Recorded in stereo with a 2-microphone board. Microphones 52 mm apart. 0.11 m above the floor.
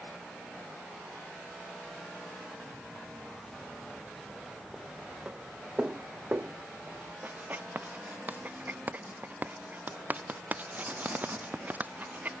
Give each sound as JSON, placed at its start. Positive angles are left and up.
{"t": 2.7, "sound": "footsteps", "side_deg": 25}
{"t": 7.2, "sound": "writing", "side_deg": -35}